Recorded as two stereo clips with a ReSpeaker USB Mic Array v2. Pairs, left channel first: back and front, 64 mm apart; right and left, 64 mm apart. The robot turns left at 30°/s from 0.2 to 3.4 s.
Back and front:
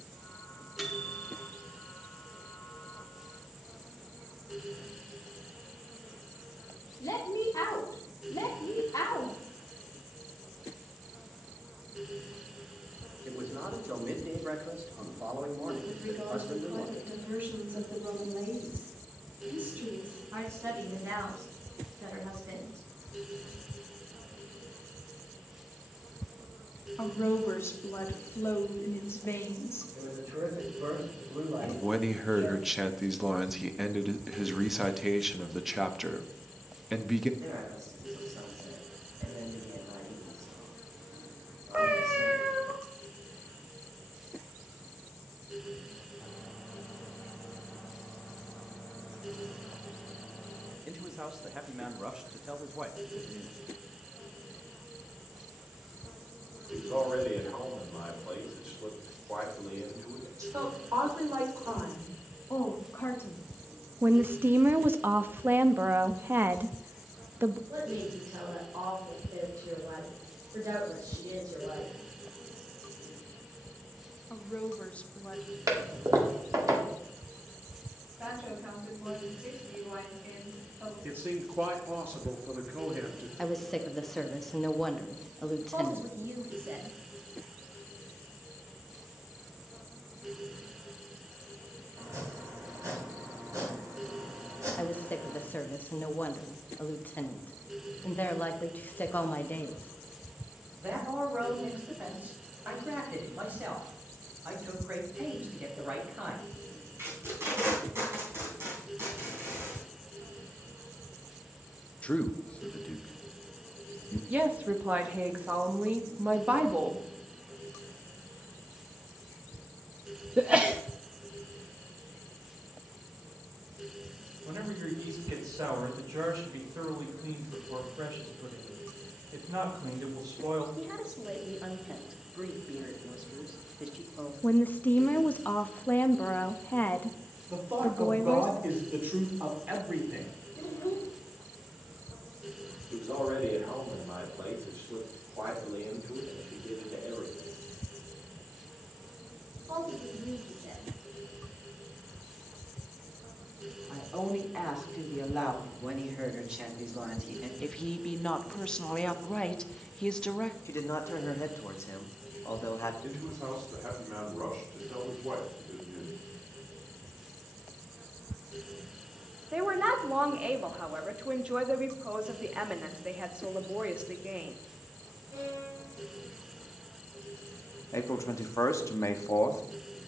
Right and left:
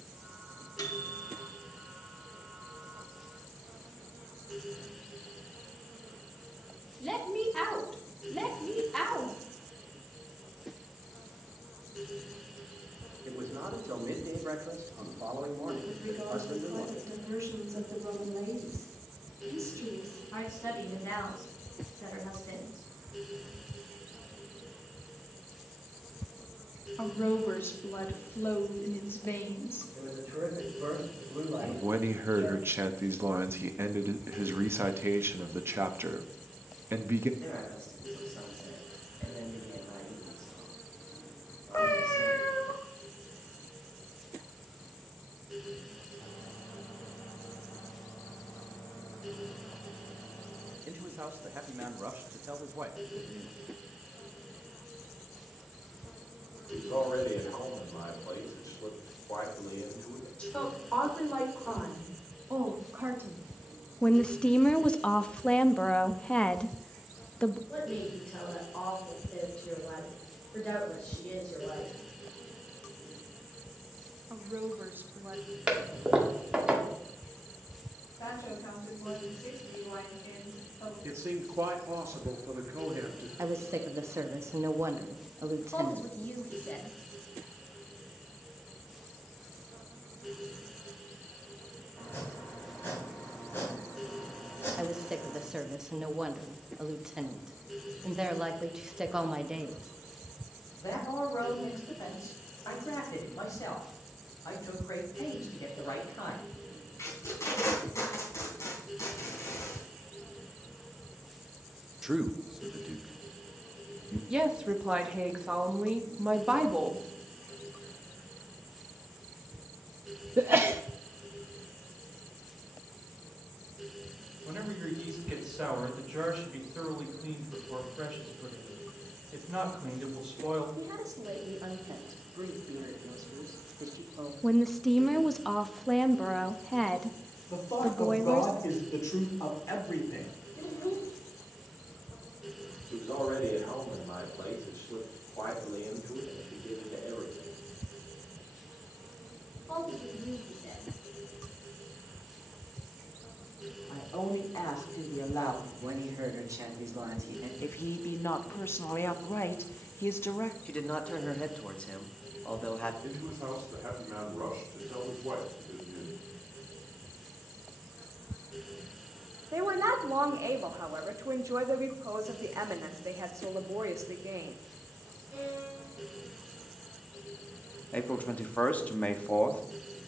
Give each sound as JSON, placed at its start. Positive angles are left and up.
{"t": 0.8, "sound": "a microwave", "azimuth_deg": -90, "distance_m": 1.2}
{"t": 7.0, "sound": "a woman speaking", "azimuth_deg": -175, "distance_m": 2.5}
{"t": 13.2, "sound": "a man speaking", "azimuth_deg": 50, "distance_m": 1.8}
{"t": 15.8, "sound": "a woman speaking", "azimuth_deg": 55, "distance_m": 3.5}
{"t": 20.3, "sound": "a woman speaking", "azimuth_deg": -40, "distance_m": 6.0}
{"t": 27.0, "sound": "a woman speaking", "azimuth_deg": -135, "distance_m": 1.4}
{"t": 29.9, "sound": "a man speaking", "azimuth_deg": 30, "distance_m": 3.0}
{"t": 31.6, "sound": "a man speaking", "azimuth_deg": 80, "distance_m": 0.7}
{"t": 37.4, "sound": "a man speaking", "azimuth_deg": -20, "distance_m": 5.0}
{"t": 41.7, "sound": "a cat meowing", "azimuth_deg": -65, "distance_m": 1.2}
{"t": 46.2, "sound": "a microwave", "azimuth_deg": -90, "distance_m": 1.5}
{"t": 50.9, "sound": "a man speaking", "azimuth_deg": 70, "distance_m": 0.9}
{"t": 56.7, "sound": "a man speaking", "azimuth_deg": -80, "distance_m": 3.0}
{"t": 60.4, "sound": "a woman speaking", "azimuth_deg": -20, "distance_m": 3.5}
{"t": 62.5, "sound": "a woman speaking", "azimuth_deg": 135, "distance_m": 1.4}
{"t": 64.0, "sound": "a woman speaking", "azimuth_deg": -25, "distance_m": 0.5}
{"t": 67.7, "sound": "a woman speaking", "azimuth_deg": -15, "distance_m": 3.0}
{"t": 74.3, "sound": "a woman speaking", "azimuth_deg": 125, "distance_m": 0.7}
{"t": 75.7, "sound": "a toilet flushing", "azimuth_deg": 20, "distance_m": 1.6}
{"t": 78.2, "sound": "a woman speaking", "azimuth_deg": -75, "distance_m": 5.0}
{"t": 81.0, "sound": "a man speaking", "azimuth_deg": 50, "distance_m": 1.3}
{"t": 83.4, "sound": "a woman speaking", "azimuth_deg": 95, "distance_m": 0.8}
{"t": 85.6, "sound": "a woman speaking", "azimuth_deg": -35, "distance_m": 1.5}
{"t": 92.0, "sound": "chopping", "azimuth_deg": -35, "distance_m": 4.0}
{"t": 94.8, "sound": "a woman speaking", "azimuth_deg": 160, "distance_m": 0.9}
{"t": 100.8, "sound": "a man speaking", "azimuth_deg": -65, "distance_m": 3.5}
{"t": 107.0, "sound": "tape being pulled", "azimuth_deg": -50, "distance_m": 3.0}
{"t": 112.0, "sound": "a man speaking", "azimuth_deg": 160, "distance_m": 0.7}
{"t": 114.3, "sound": "a woman speaking", "azimuth_deg": 30, "distance_m": 1.0}
{"t": 120.4, "sound": "a sneeze", "azimuth_deg": 60, "distance_m": 0.6}
{"t": 124.4, "sound": "a man speaking", "azimuth_deg": 10, "distance_m": 3.0}
{"t": 130.8, "sound": "a woman speaking", "azimuth_deg": 75, "distance_m": 1.2}
{"t": 134.4, "sound": "a woman speaking", "azimuth_deg": -170, "distance_m": 0.6}
{"t": 137.5, "sound": "a man speaking", "azimuth_deg": -55, "distance_m": 2.0}
{"t": 140.6, "sound": "a child speaking", "azimuth_deg": -130, "distance_m": 2.0}
{"t": 142.9, "sound": "a man speaking", "azimuth_deg": -40, "distance_m": 5.5}
{"t": 149.6, "sound": "a woman speaking", "azimuth_deg": -25, "distance_m": 5.5}
{"t": 153.9, "sound": "a woman speaking", "azimuth_deg": -85, "distance_m": 2.0}
{"t": 155.6, "sound": "a man speaking", "azimuth_deg": 70, "distance_m": 1.5}
{"t": 157.6, "sound": "a woman speaking", "azimuth_deg": -105, "distance_m": 0.7}
{"t": 160.7, "sound": "a man speaking", "azimuth_deg": -155, "distance_m": 1.1}
{"t": 163.0, "sound": "a man speaking", "azimuth_deg": 30, "distance_m": 2.0}
{"t": 169.5, "sound": "a woman speaking", "azimuth_deg": 70, "distance_m": 1.1}
{"t": 175.3, "sound": "a violin", "azimuth_deg": 20, "distance_m": 4.0}
{"t": 177.9, "sound": "a man speaking", "azimuth_deg": -150, "distance_m": 1.0}